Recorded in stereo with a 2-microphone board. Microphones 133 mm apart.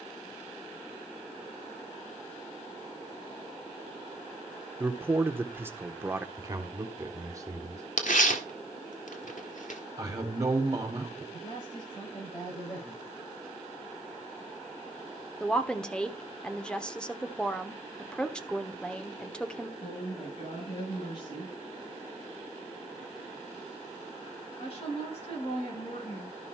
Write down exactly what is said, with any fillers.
The report of the pistol brought a... The Count looked at Mercedes. I have no mama. The wapentake and the justice of the quorum approached Gwynplaine and took him... Oh my God, have mercy. I shall not stay long at Morton.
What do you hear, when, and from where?
4.8 s a man speaking: 15° right (ahead or behind), 0.9 m
6.4 s a man speaking: 25° right (ahead or behind), 1.6 m
8.0 s tearing paper: 80° left, 1.5 m
10.0 s a man speaking: 30° right (ahead or behind), 2.5 m
11.3 s a man speaking: 70° left (ahead or behind), 8.5 m
15.4 s a woman speaking: 5° left (ahead or behind), 0.9 m
19.8 s a woman speaking: 50° left (ahead or behind), 7 m
24.6 s a woman speaking: 50° left (ahead or behind), 5 m